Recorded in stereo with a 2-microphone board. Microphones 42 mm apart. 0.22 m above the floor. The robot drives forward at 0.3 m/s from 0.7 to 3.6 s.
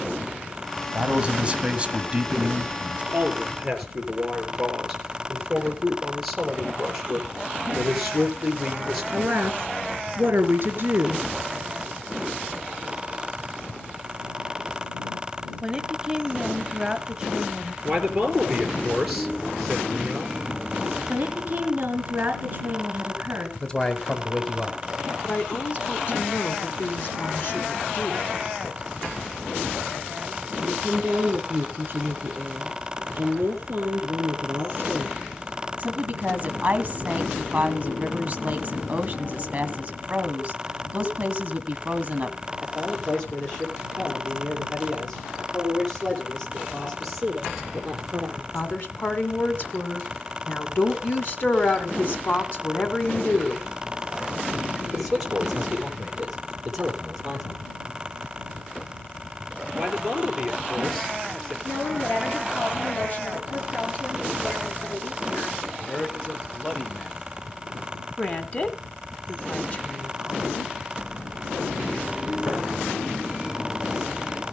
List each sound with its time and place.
0.9 s a man speaking: 25° right (ahead or behind), 1.4 m; by 3.0 s 30° right (ahead or behind), 1.3 m
3.1 s a man speaking: 5° right (ahead or behind), 4.5 m
9.1 s a woman speaking: 50° right (ahead or behind), 2.5 m
15.6 s a woman speaking: 20° right (ahead or behind), 1.2 m
17.8 s a man speaking: 5° right (ahead or behind), 4 m
21.1 s a woman speaking: 35° right (ahead or behind), 2 m
23.6 s a man speaking: 15° left (ahead or behind), 1.2 m
25.2 s a woman speaking: 45° left (ahead or behind), 1.5 m
30.6 s a woman speaking: 45° right (ahead or behind), 4.5 m
35.8 s a woman speaking: 35° right (ahead or behind), 1.3 m
42.6 s a man speaking: 15° left (ahead or behind), 6 m
46.9 s a woman speaking: centre (ahead or behind), 6 m
48.5 s a woman speaking: 45° left (ahead or behind), 1.9 m
54.9 s a man speaking: 5° right (ahead or behind), 5.5 m
59.7 s a man speaking: 5° left (ahead or behind), 4 m
61.6 s a woman speaking: 35° left (ahead or behind), 5 m
65.9 s a man speaking: 25° left (ahead or behind), 1.2 m
68.2 s a woman speaking: 35° left (ahead or behind), 1.6 m
72.5 s a splash: 10° left (ahead or behind), 8.5 m